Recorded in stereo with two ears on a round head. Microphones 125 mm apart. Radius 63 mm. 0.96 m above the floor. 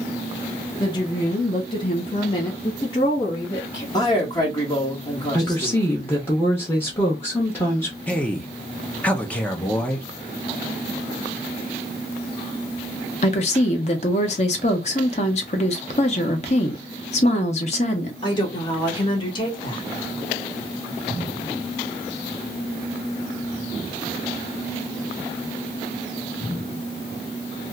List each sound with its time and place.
0.8 s a woman speaking: 30° left (ahead or behind), 0.9 m; by 3.8 s 25° left (ahead or behind), 1.3 m
3.9 s a man speaking: 30° left (ahead or behind), 1.3 m
5.3 s a woman speaking: 15° left (ahead or behind), 0.8 m
8.1 s a man speaking: 10° left (ahead or behind), 0.7 m
13.2 s a woman speaking: 50° left (ahead or behind), 0.9 m
18.2 s a woman speaking: 35° left (ahead or behind), 1.2 m